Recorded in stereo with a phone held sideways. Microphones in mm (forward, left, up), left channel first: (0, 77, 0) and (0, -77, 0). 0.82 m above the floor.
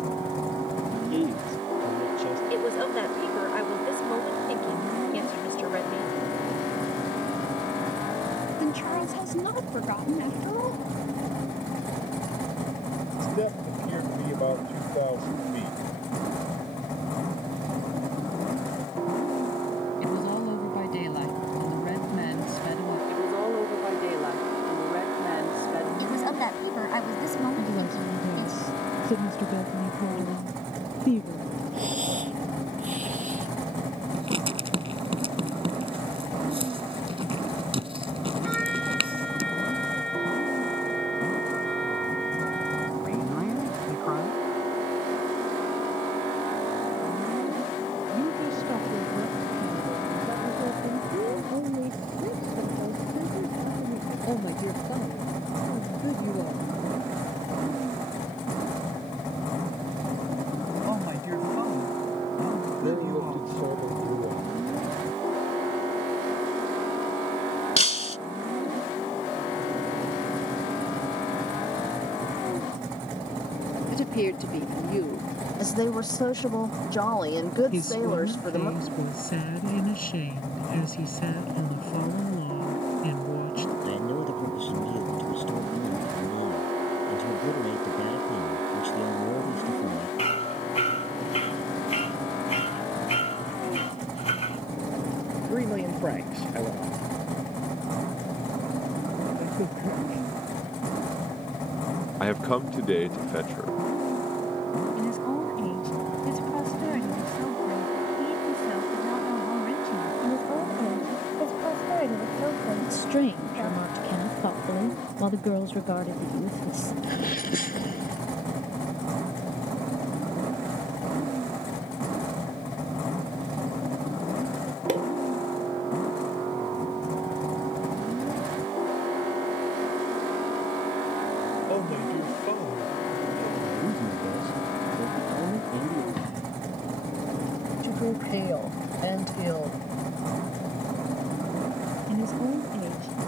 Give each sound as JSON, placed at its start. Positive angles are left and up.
{"t": 0.9, "sound": "a man speaking", "side_deg": -45}
{"t": 2.5, "sound": "a woman speaking", "side_deg": 10}
{"t": 8.6, "sound": "a woman speaking", "side_deg": 55}
{"t": 13.2, "sound": "a man speaking", "side_deg": 65}
{"t": 20.0, "sound": "a woman speaking", "side_deg": 85}
{"t": 23.1, "sound": "a woman speaking", "side_deg": -15}
{"t": 26.0, "sound": "a woman speaking", "side_deg": 25}
{"t": 27.6, "sound": "a woman speaking", "side_deg": 55}
{"t": 31.7, "sound": "breathing", "side_deg": -60}
{"t": 34.1, "sound": "writing", "side_deg": -40}
{"t": 38.4, "sound": "a trumpet", "side_deg": 5}
{"t": 43.0, "sound": "a man speaking", "side_deg": 0}
{"t": 48.1, "sound": "a woman speaking", "side_deg": -25}
{"t": 50.8, "sound": "a woman speaking", "side_deg": -65}
{"t": 54.3, "sound": "a man speaking", "side_deg": 25}
{"t": 60.9, "sound": "a man speaking", "side_deg": -20}
{"t": 62.8, "sound": "a man speaking", "side_deg": -65}
{"t": 67.8, "sound": "breaking glass", "side_deg": 45}
{"t": 73.9, "sound": "a woman speaking", "side_deg": 70}
{"t": 75.6, "sound": "a woman speaking", "side_deg": 25}
{"t": 77.7, "sound": "a woman speaking", "side_deg": 75}
{"t": 83.8, "sound": "a man speaking", "side_deg": 55}
{"t": 90.2, "sound": "hammering", "side_deg": 50}
{"t": 95.5, "sound": "a man speaking", "side_deg": 0}
{"t": 99.3, "sound": "a crack", "side_deg": -70}
{"t": 102.2, "sound": "a man speaking", "side_deg": 5}
{"t": 105.0, "sound": "a woman speaking", "side_deg": 5}
{"t": 110.2, "sound": "a woman speaking", "side_deg": 10}
{"t": 112.8, "sound": "a woman speaking", "side_deg": 55}
{"t": 117.0, "sound": "a sneeze", "side_deg": 75}
{"t": 124.9, "sound": "a pop", "side_deg": -55}
{"t": 131.7, "sound": "a man speaking", "side_deg": 75}
{"t": 133.6, "sound": "a man speaking", "side_deg": -35}
{"t": 136.2, "sound": "an explosion", "side_deg": -5}
{"t": 137.8, "sound": "a woman speaking", "side_deg": 20}
{"t": 142.1, "sound": "a woman speaking", "side_deg": -55}